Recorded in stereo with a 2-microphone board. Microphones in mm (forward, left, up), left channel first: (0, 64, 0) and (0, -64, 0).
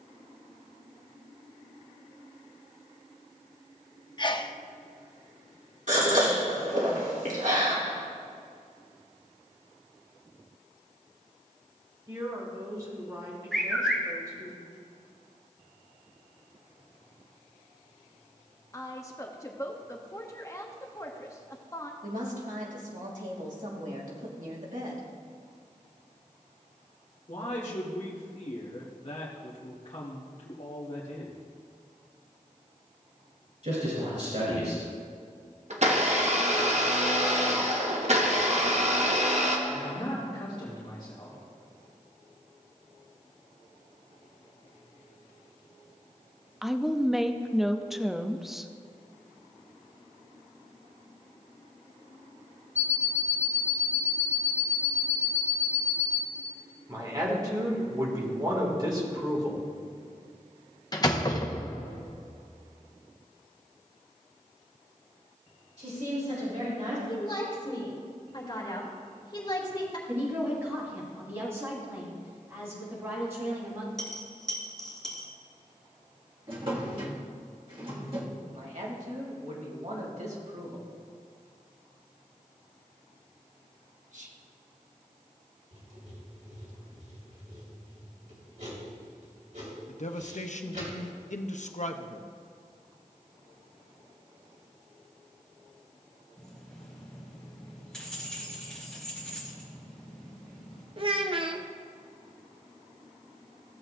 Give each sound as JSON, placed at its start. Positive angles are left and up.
{"t": 4.2, "sound": "a sneeze", "side_deg": 35, "distance_m": 0.6}
{"t": 5.9, "sound": "a gasp", "side_deg": -65, "distance_m": 3.0}
{"t": 12.1, "sound": "a woman speaking", "side_deg": -25, "distance_m": 2.5}
{"t": 13.5, "sound": "a bird", "side_deg": 0, "distance_m": 1.7}
{"t": 18.7, "sound": "a woman speaking", "side_deg": 25, "distance_m": 0.8}
{"t": 22.0, "sound": "a woman speaking", "side_deg": -75, "distance_m": 2.5}
{"t": 27.3, "sound": "a man speaking", "side_deg": 45, "distance_m": 1.5}
{"t": 33.6, "sound": "a man speaking", "side_deg": -65, "distance_m": 3.5}
{"t": 35.7, "sound": "a blender", "side_deg": -55, "distance_m": 1.1}
{"t": 39.7, "sound": "a man speaking", "side_deg": 35, "distance_m": 2.0}
{"t": 46.6, "sound": "a woman speaking", "side_deg": 0, "distance_m": 0.5}
{"t": 52.8, "sound": "an alarm clock", "side_deg": -15, "distance_m": 3.0}
{"t": 56.9, "sound": "a man speaking", "side_deg": -30, "distance_m": 2.0}
{"t": 60.9, "sound": "a door slam", "side_deg": 30, "distance_m": 0.8}
{"t": 65.8, "sound": "a woman speaking", "side_deg": -55, "distance_m": 3.5}
{"t": 67.1, "sound": "a woman speaking", "side_deg": 35, "distance_m": 3.0}
{"t": 70.1, "sound": "a woman speaking", "side_deg": -20, "distance_m": 4.0}
{"t": 74.0, "sound": "a dropped coin", "side_deg": 5, "distance_m": 2.5}
{"t": 76.5, "sound": "a drawer", "side_deg": -40, "distance_m": 1.7}
{"t": 78.5, "sound": "a man speaking", "side_deg": -65, "distance_m": 2.5}
{"t": 84.1, "sound": "whispering", "side_deg": -65, "distance_m": 1.8}
{"t": 85.7, "sound": "writing", "side_deg": -65, "distance_m": 3.0}
{"t": 89.9, "sound": "a man speaking", "side_deg": 60, "distance_m": 0.8}
{"t": 96.4, "sound": "keys jangling", "side_deg": 5, "distance_m": 2.5}
{"t": 101.0, "sound": "a child speaking", "side_deg": -40, "distance_m": 0.6}